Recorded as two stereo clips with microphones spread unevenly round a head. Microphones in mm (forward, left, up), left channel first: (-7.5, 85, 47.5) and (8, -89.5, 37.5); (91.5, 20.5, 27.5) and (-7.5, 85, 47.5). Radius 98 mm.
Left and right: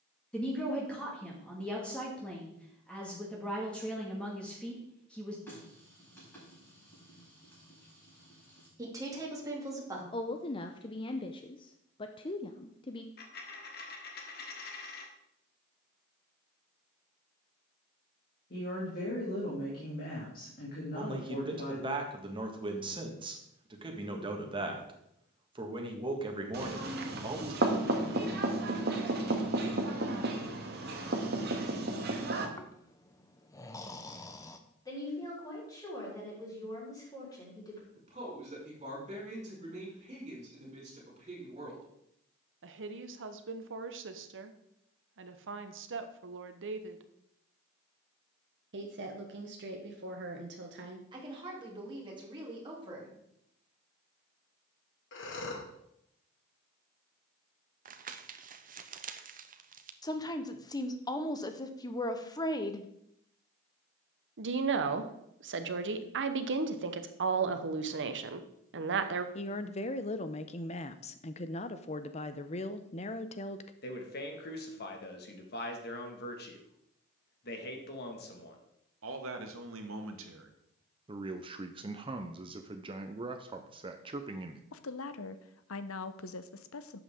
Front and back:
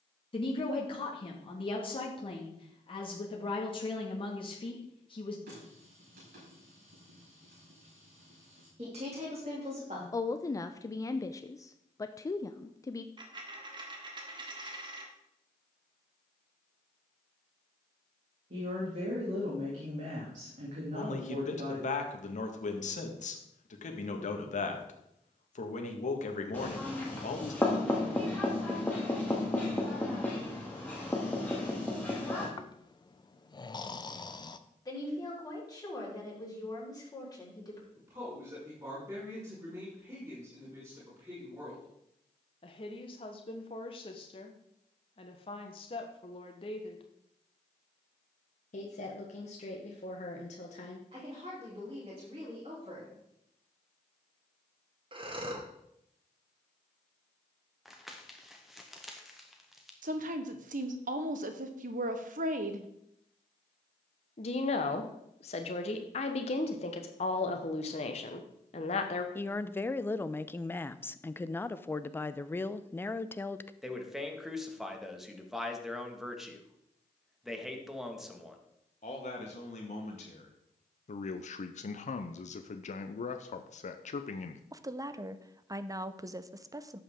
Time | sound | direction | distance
0.3 | a woman speaking | 10° left | 2 m
5.5 | a running tap | 175° left | 6 m
8.8 | a woman speaking | 160° right | 2.5 m
10.1 | a woman speaking | 35° left | 0.5 m
13.2 | a dropped coin | 120° left | 1.4 m
18.5 | a woman speaking | 135° left | 3 m
20.9 | a man speaking | 20° right | 1.7 m
26.5 | knocking | 120° right | 1.3 m
32.6 | snoring | 20° left | 0.8 m
34.9 | a woman speaking | 25° left | 4.5 m
38.0 | a man speaking | 140° right | 6 m
42.6 | a woman speaking | 85° right | 1.1 m
48.7 | a woman speaking | 65° right | 1.2 m
51.1 | a woman speaking | 150° right | 3 m
55.1 | breathing | 100° left | 1.6 m
57.9 | crumpling | 120° right | 0.8 m
60.0 | a woman speaking | 165° left | 1.0 m
64.4 | a woman speaking | 75° right | 1.0 m
69.3 | a woman speaking | 45° left | 0.6 m
73.8 | a man speaking | 60° left | 1.9 m
79.0 | a man speaking | 85° right | 1.6 m
81.1 | a man speaking | 25° right | 0.7 m
84.7 | a woman speaking | 90° left | 0.7 m